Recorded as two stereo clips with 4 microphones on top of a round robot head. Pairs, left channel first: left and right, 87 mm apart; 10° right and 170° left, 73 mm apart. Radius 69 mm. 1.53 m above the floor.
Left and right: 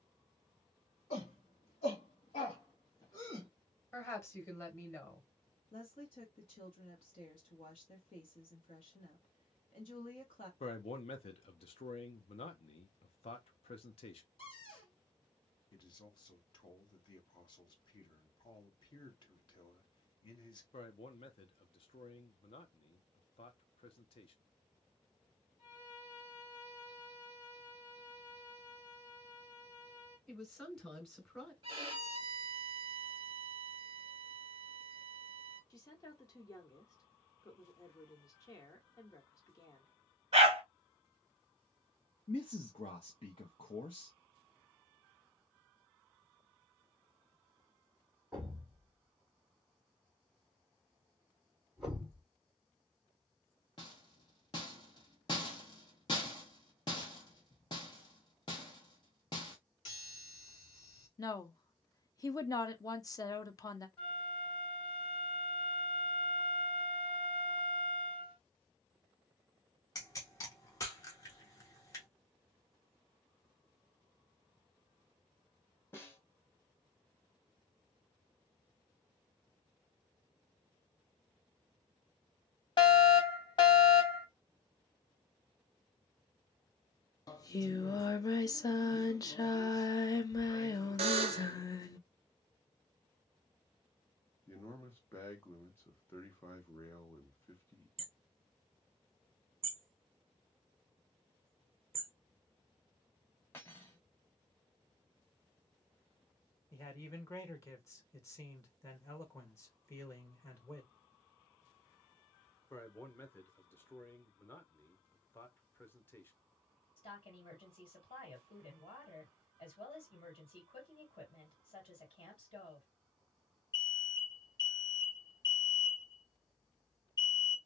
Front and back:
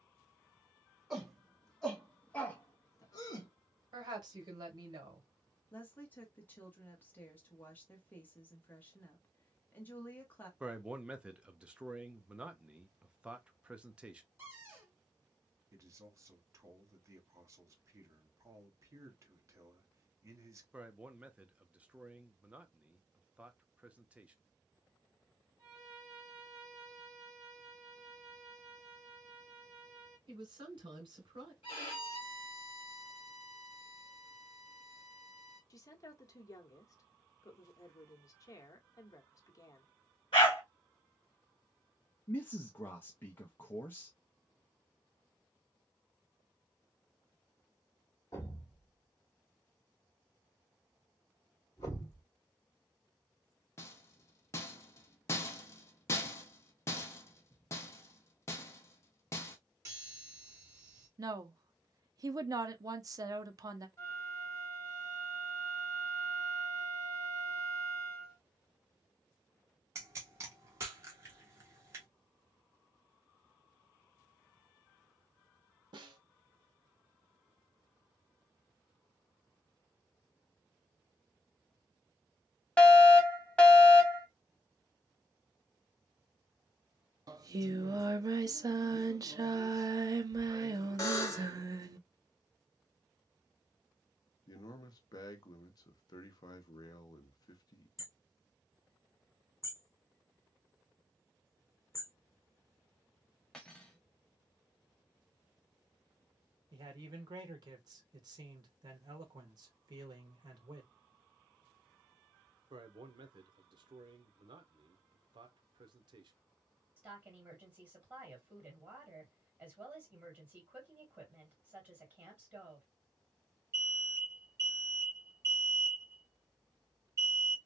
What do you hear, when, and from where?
1.1 s a shout: 100° left, 1.4 m; by 3.5 s 10° left, 0.9 m
3.9 s a woman speaking: 150° left, 1.8 m
5.7 s a woman speaking: 55° left, 0.9 m
10.6 s a man speaking: 95° left, 0.6 m
14.4 s a cupboard door: 110° left, 1.9 m
15.7 s a man speaking: 125° left, 1.1 m
20.7 s a man speaking: 100° left, 0.6 m
25.6 s a violin: 120° left, 1.9 m
30.3 s a woman speaking: 160° left, 1.8 m
31.6 s a violin: 35° right, 1.0 m
35.7 s a woman speaking: 35° left, 1.1 m
40.3 s a dog barking: 40° right, 1.2 m
42.3 s a man speaking: 50° left, 0.7 m
48.3 s a thud: 5° right, 1.3 m
53.8 s a rattle: 35° left, 0.8 m
59.9 s a chime: 120° left, 1.7 m
61.2 s a woman speaking: 135° left, 0.7 m
64.0 s a flute: 15° left, 1.5 m
70.0 s a pop: 130° left, 1.0 m
75.9 s a snare drum: 155° left, 1.1 m
82.8 s a fire alarm: 65° left, 1.4 m
87.3 s singing: 135° left, 0.6 m
91.0 s a buzzer: 70° right, 0.5 m
94.5 s a man speaking: 20° left, 0.8 m
98.0 s hammering: 70° right, 0.5 m
103.5 s cutlery clinking: 60° left, 0.6 m
106.7 s a man speaking: 145° left, 1.3 m
112.7 s a man speaking: 155° left, 0.8 m
117.0 s a woman speaking: 115° left, 2 m
123.7 s an alarm: 125° left, 1.8 m